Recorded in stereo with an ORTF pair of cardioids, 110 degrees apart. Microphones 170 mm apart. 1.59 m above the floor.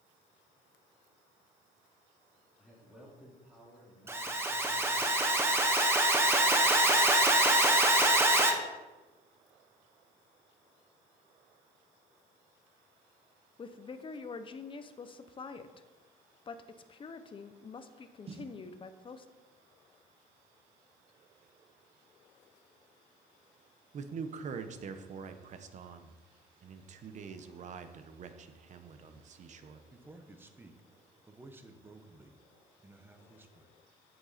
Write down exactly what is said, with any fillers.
I have wealth and power and with vigor, your genius will supply it, but its purity must be continued by close. With new courage, therefore, I pressed on, and in two days arrived at a wretched hamlet on the seashore. Before I could speak, a voice said brokenly, in a half whisper,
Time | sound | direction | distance
2.6 | a man speaking | straight ahead | 2.5 m
4.1 | an alarm | 15° right | 1.3 m
13.6 | a woman speaking | 30° left | 0.7 m
18.3 | a snare drum | 35° right | 1.1 m
23.9 | a man speaking | 45° right | 0.9 m
29.9 | a man speaking | 10° right | 1.1 m